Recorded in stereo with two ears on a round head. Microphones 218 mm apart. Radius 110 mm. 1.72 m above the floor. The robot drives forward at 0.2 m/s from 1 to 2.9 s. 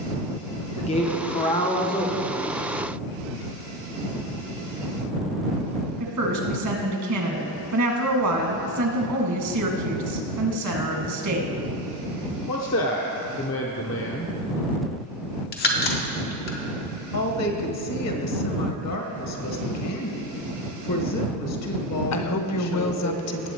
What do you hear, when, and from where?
0.8 s a man speaking: 25° left (ahead or behind), 1.4 m; by 2.3 s 20° left (ahead or behind), 1.6 m
6.0 s a woman speaking: 85° right, 2 m
12.5 s a man speaking: 55° left (ahead or behind), 0.8 m
15.5 s a crack: 40° left (ahead or behind), 1.6 m
17.1 s a woman speaking: 75° left (ahead or behind), 1.6 m
22.1 s a woman speaking: 70° left (ahead or behind), 0.8 m